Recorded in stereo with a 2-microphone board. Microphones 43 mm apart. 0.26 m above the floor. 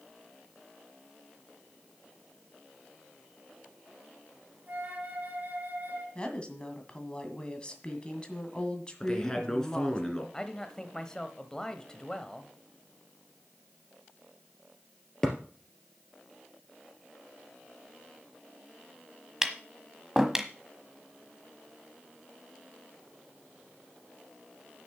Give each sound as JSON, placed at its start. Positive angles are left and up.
{"t": 4.7, "sound": "a flute", "side_deg": -40, "distance_m": 4.0}
{"t": 6.2, "sound": "a woman speaking", "side_deg": 25, "distance_m": 2.0}
{"t": 9.0, "sound": "a man speaking", "side_deg": 10, "distance_m": 2.5}
{"t": 10.3, "sound": "a man speaking", "side_deg": 15, "distance_m": 1.0}
{"t": 15.2, "sound": "a thud", "side_deg": 15, "distance_m": 2.5}
{"t": 19.4, "sound": "tapping", "side_deg": -10, "distance_m": 1.3}